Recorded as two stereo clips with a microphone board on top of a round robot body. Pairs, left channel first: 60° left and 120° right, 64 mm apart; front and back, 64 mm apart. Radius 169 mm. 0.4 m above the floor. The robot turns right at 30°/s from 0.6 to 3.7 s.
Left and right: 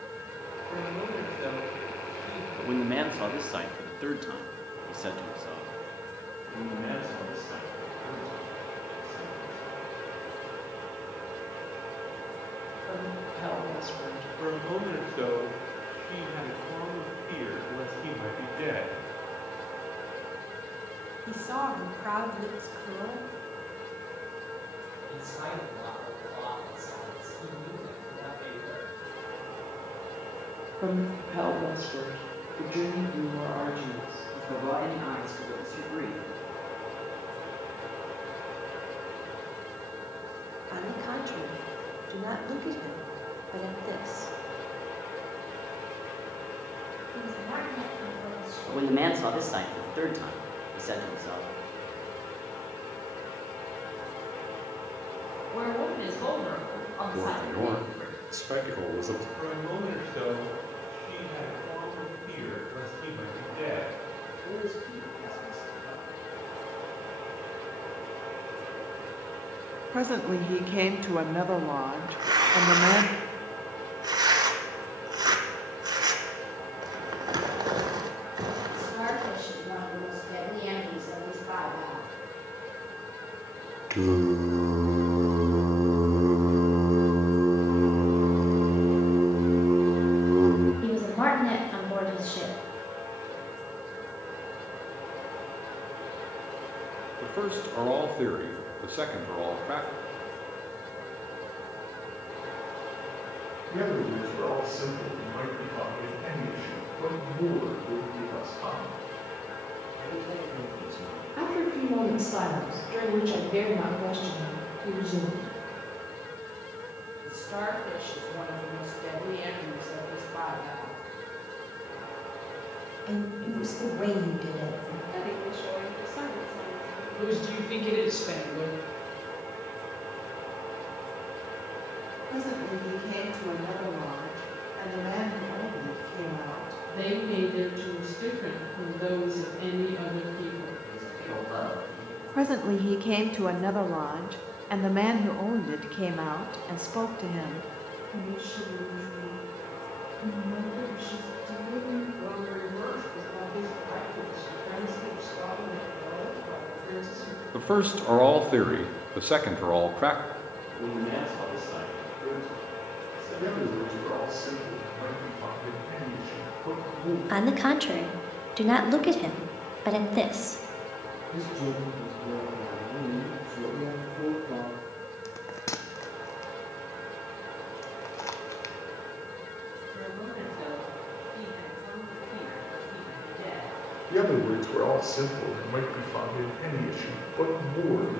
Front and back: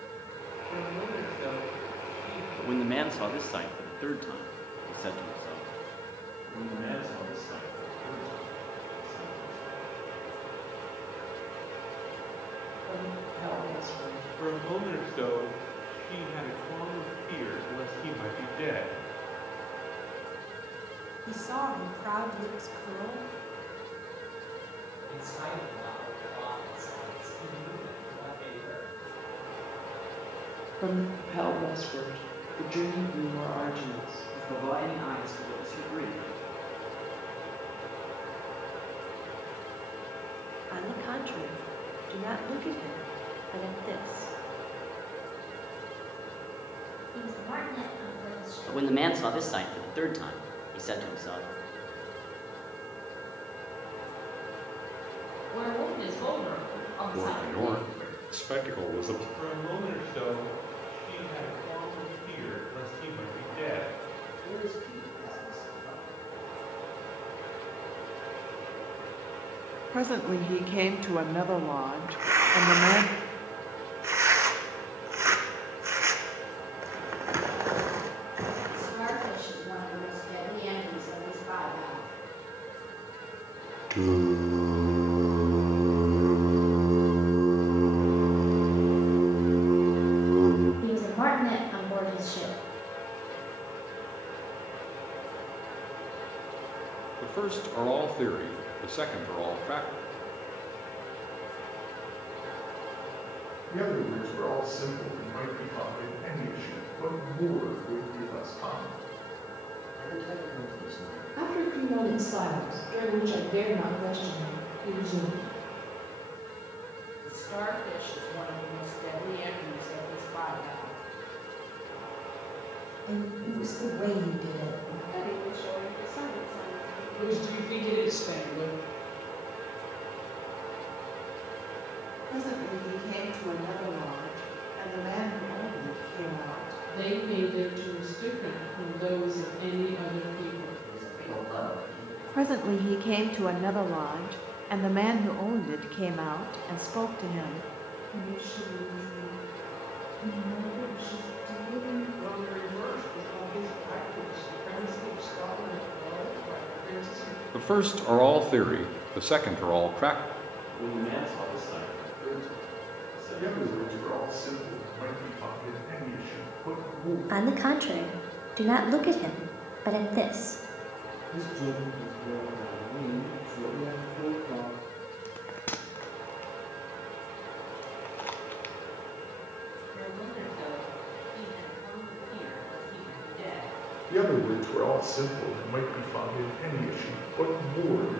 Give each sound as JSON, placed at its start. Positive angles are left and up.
{"t": 0.7, "sound": "a man speaking", "azimuth_deg": 175, "distance_m": 2.5}
{"t": 2.6, "sound": "a man speaking", "azimuth_deg": -85, "distance_m": 1.1}
{"t": 6.4, "sound": "a man speaking", "azimuth_deg": -155, "distance_m": 4.5}
{"t": 12.9, "sound": "a woman speaking", "azimuth_deg": 140, "distance_m": 3.0}
{"t": 14.4, "sound": "a man speaking", "azimuth_deg": -65, "distance_m": 1.8}
{"t": 21.3, "sound": "a woman speaking", "azimuth_deg": -170, "distance_m": 1.5}
{"t": 25.1, "sound": "a man speaking", "azimuth_deg": -110, "distance_m": 4.0}
{"t": 30.8, "sound": "a woman speaking", "azimuth_deg": -75, "distance_m": 1.4}
{"t": 34.3, "sound": "a man speaking", "azimuth_deg": -80, "distance_m": 6.0}
{"t": 40.7, "sound": "a woman speaking", "azimuth_deg": -120, "distance_m": 1.4}
{"t": 47.1, "sound": "a woman speaking", "azimuth_deg": -85, "distance_m": 5.0}
{"t": 48.7, "sound": "a man speaking", "azimuth_deg": -75, "distance_m": 1.4}
{"t": 55.5, "sound": "a woman speaking", "azimuth_deg": 10, "distance_m": 2.5}
{"t": 57.1, "sound": "a man speaking", "azimuth_deg": -110, "distance_m": 1.5}
{"t": 59.4, "sound": "a man speaking", "azimuth_deg": -75, "distance_m": 3.5}
{"t": 64.4, "sound": "a man speaking", "azimuth_deg": -75, "distance_m": 5.0}
{"t": 69.9, "sound": "a woman speaking", "azimuth_deg": -145, "distance_m": 0.8}
{"t": 72.1, "sound": "tearing paper", "azimuth_deg": -130, "distance_m": 0.6}
{"t": 78.7, "sound": "a woman speaking", "azimuth_deg": -130, "distance_m": 6.0}
{"t": 83.9, "sound": "singing", "azimuth_deg": -155, "distance_m": 0.9}
{"t": 90.8, "sound": "a woman speaking", "azimuth_deg": 0, "distance_m": 1.5}
{"t": 97.2, "sound": "a man speaking", "azimuth_deg": -65, "distance_m": 1.2}
{"t": 103.7, "sound": "a man speaking", "azimuth_deg": -60, "distance_m": 4.5}
{"t": 110.0, "sound": "a man speaking", "azimuth_deg": -70, "distance_m": 3.0}
{"t": 111.4, "sound": "a woman speaking", "azimuth_deg": 165, "distance_m": 2.0}
{"t": 117.2, "sound": "a woman speaking", "azimuth_deg": -55, "distance_m": 2.5}
{"t": 123.1, "sound": "a woman speaking", "azimuth_deg": 145, "distance_m": 3.0}
{"t": 125.1, "sound": "a woman speaking", "azimuth_deg": -35, "distance_m": 1.5}
{"t": 127.2, "sound": "a woman speaking", "azimuth_deg": -15, "distance_m": 2.5}
{"t": 132.3, "sound": "a woman speaking", "azimuth_deg": -150, "distance_m": 3.5}
{"t": 136.9, "sound": "a woman speaking", "azimuth_deg": -165, "distance_m": 3.5}
{"t": 140.8, "sound": "a man speaking", "azimuth_deg": -75, "distance_m": 3.5}
{"t": 142.3, "sound": "a woman speaking", "azimuth_deg": -155, "distance_m": 0.8}
{"t": 148.1, "sound": "a woman speaking", "azimuth_deg": -60, "distance_m": 5.5}
{"t": 152.2, "sound": "a woman speaking", "azimuth_deg": -95, "distance_m": 2.5}
{"t": 157.5, "sound": "a man speaking", "azimuth_deg": -135, "distance_m": 1.0}
{"t": 160.7, "sound": "a man speaking", "azimuth_deg": -90, "distance_m": 5.5}
{"t": 163.4, "sound": "a man speaking", "azimuth_deg": -120, "distance_m": 3.5}
{"t": 167.3, "sound": "a woman speaking", "azimuth_deg": 155, "distance_m": 1.2}
{"t": 171.3, "sound": "a man speaking", "azimuth_deg": -140, "distance_m": 4.5}
{"t": 175.2, "sound": "a bell", "azimuth_deg": 50, "distance_m": 0.7}
{"t": 179.9, "sound": "a man speaking", "azimuth_deg": -100, "distance_m": 5.5}
{"t": 184.1, "sound": "a man speaking", "azimuth_deg": 40, "distance_m": 2.5}